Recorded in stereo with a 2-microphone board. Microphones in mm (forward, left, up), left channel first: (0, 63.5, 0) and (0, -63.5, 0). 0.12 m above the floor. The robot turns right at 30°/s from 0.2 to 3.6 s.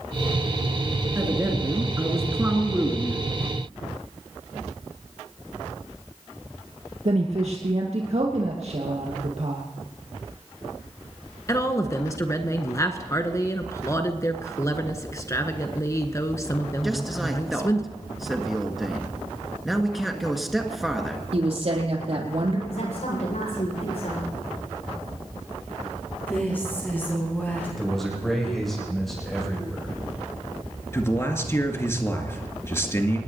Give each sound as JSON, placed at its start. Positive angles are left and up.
{"t": 1.1, "sound": "a man speaking", "side_deg": -25, "distance_m": 1.8}
{"t": 7.0, "sound": "a woman speaking", "side_deg": -60, "distance_m": 2.5}
{"t": 11.5, "sound": "a woman speaking", "side_deg": 25, "distance_m": 1.5}
{"t": 16.8, "sound": "a man speaking", "side_deg": 0, "distance_m": 1.9}
{"t": 21.3, "sound": "a woman speaking", "side_deg": -50, "distance_m": 4.0}
{"t": 22.7, "sound": "a woman speaking", "side_deg": 65, "distance_m": 9.0}
{"t": 26.3, "sound": "a woman speaking", "side_deg": 15, "distance_m": 9.5}
{"t": 27.8, "sound": "a man speaking", "side_deg": 0, "distance_m": 8.0}
{"t": 30.9, "sound": "a man speaking", "side_deg": 20, "distance_m": 2.0}